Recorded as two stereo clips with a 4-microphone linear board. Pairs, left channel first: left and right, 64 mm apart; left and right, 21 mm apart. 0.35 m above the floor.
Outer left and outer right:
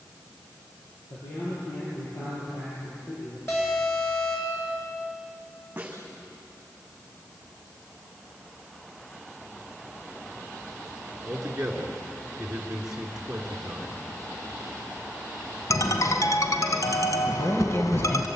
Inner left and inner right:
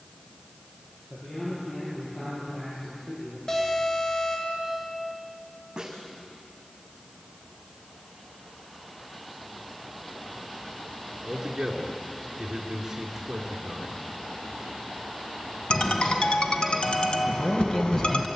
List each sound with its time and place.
1.1 s a man speaking: 75° left (ahead or behind), 10 m
3.5 s an alarm: 40° left (ahead or behind), 7.5 m
5.8 s a snare drum: 25° right (ahead or behind), 7 m
11.2 s a man speaking: 10° right (ahead or behind), 4.5 m
15.7 s a ringtone: 60° left (ahead or behind), 2 m
17.3 s a man speaking: 35° left (ahead or behind), 2.5 m